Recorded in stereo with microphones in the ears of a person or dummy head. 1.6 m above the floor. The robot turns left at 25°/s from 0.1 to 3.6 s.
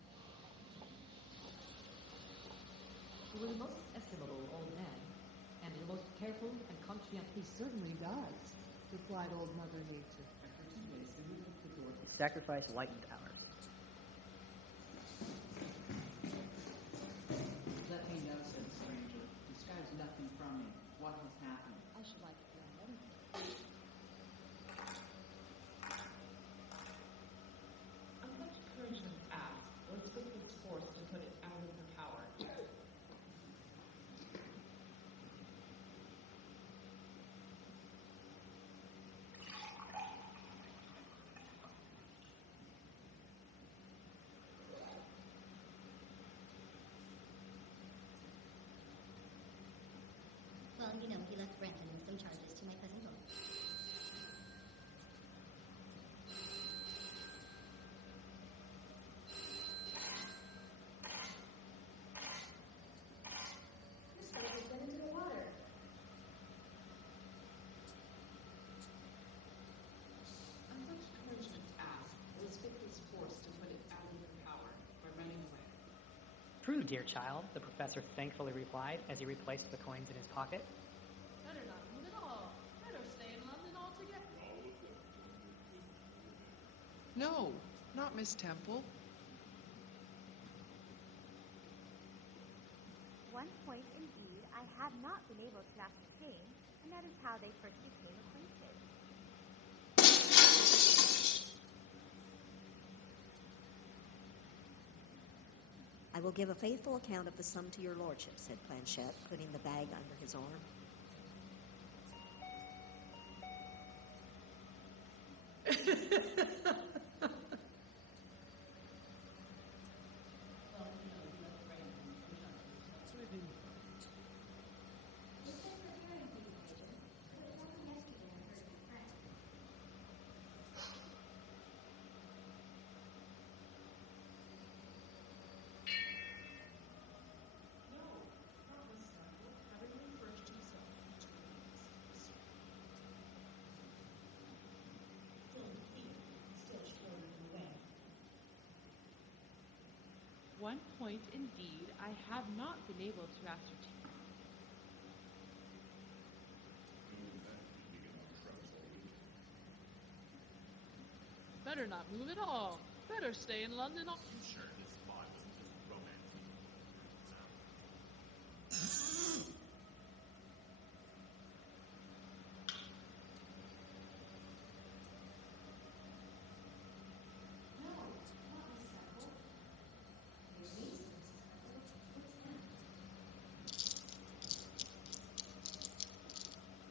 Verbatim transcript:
You were the most estimable old man, and the most careful and conscientious. He certainly does, replied Old Mother Nature. After two days, the moon opened the door. The sacrifice lightened ours. Let me know, said the stranger. Disguise nothing from me. What has happened? I should like to know anything. On such Persians asked, Elizabeth was forced to put it out of her power. Well, you know, he left Brenton with some charges to my cousin Hope. This guy just went into the water. On such encouragement asked, Elizabeth was forced to put it out of her power by running away. True, dear child, the professor thankfully replied as he replaced the coins in his pocket. Better not move at all. Better stay in London altogether. No, not Miss Temple. One point, indeed, I have not been able to ascertain, and that is how they first became acquainted. I will give a faithful account of the sum to your lordship, said Planchet, putting the bag under his arm. One point, indeed, I have not been able to ascertain. Better not move at all. Better stay in London. I'm sure this spot wasn't just romantic.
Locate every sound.
3.3 s a man speaking: 5° right (ahead or behind), 1.5 m; by 7.2 s centre (ahead or behind), 1.5 m
7.3 s a woman speaking: 20° right (ahead or behind), 0.9 m
10.4 s a man speaking: 60° right (ahead or behind), 1.8 m
12.0 s a man speaking: 10° right (ahead or behind), 0.6 m
14.8 s running footsteps: 40° left (ahead or behind), 4.5 m; by 18.9 s 75° left (ahead or behind), 8 m
17.9 s a woman speaking: 70° left (ahead or behind), 2 m
21.9 s a woman speaking: 25° right (ahead or behind), 1.1 m
23.3 s a snare drum: 5° right (ahead or behind), 6.5 m
24.7 s tapping: 35° left (ahead or behind), 6 m
28.2 s a woman speaking: 5° right (ahead or behind), 6.5 m
32.4 s running footsteps: 40° left (ahead or behind), 3 m; by 34.5 s 55° left (ahead or behind), 4 m
39.3 s a splash: 10° right (ahead or behind), 3.5 m
44.5 s a zipper: 60° right (ahead or behind), 1.7 m
50.8 s a woman speaking: 70° right (ahead or behind), 2 m
53.3 s a phone ringing: centre (ahead or behind), 9.5 m
59.9 s a camera shutter: 10° right (ahead or behind), 3.5 m
64.2 s a woman speaking: 40° left (ahead or behind), 3.5 m
70.7 s a woman speaking: 80° left, 4 m
76.6 s a man speaking: 5° left (ahead or behind), 0.8 m
81.4 s a woman speaking: 5° right (ahead or behind), 3 m
84.3 s a man speaking: 40° right (ahead or behind), 1.9 m
87.2 s a woman speaking: 65° left (ahead or behind), 0.6 m
93.3 s a woman speaking: 15° right (ahead or behind), 0.6 m
100.0 s breaking glass: 65° left (ahead or behind), 2 m
106.1 s a woman speaking: 45° left (ahead or behind), 0.5 m
112.1 s a chime: 20° left (ahead or behind), 0.8 m
115.7 s a giggle: 60° right (ahead or behind), 0.9 m
120.7 s a woman speaking: 5° left (ahead or behind), 10 m
123.1 s a man speaking: 5° right (ahead or behind), 1.3 m
125.4 s a woman speaking: 80° left, 9.5 m
130.7 s breathing: 20° right (ahead or behind), 1.8 m
135.9 s a bell: 45° left (ahead or behind), 1.0 m
137.9 s a woman speaking: 40° right (ahead or behind), 5.5 m
139.7 s a woman speaking: 85° left, 3.5 m
145.5 s a man speaking: 45° right (ahead or behind), 6.5 m
150.6 s a woman speaking: 10° left (ahead or behind), 0.6 m
154.0 s tapping: 85° right, 7.5 m
157.1 s a man speaking: 65° right (ahead or behind), 3.5 m
161.7 s a woman speaking: 5° right (ahead or behind), 0.5 m
164.3 s a man speaking: 70° right (ahead or behind), 1.6 m
168.7 s a zipper: 70° right (ahead or behind), 1.3 m
172.7 s a thud: 65° left (ahead or behind), 4 m
177.8 s a woman speaking: 40° right (ahead or behind), 7 m
180.5 s a woman speaking: 80° left, 5 m
183.7 s chewing: 30° left (ahead or behind), 1.2 m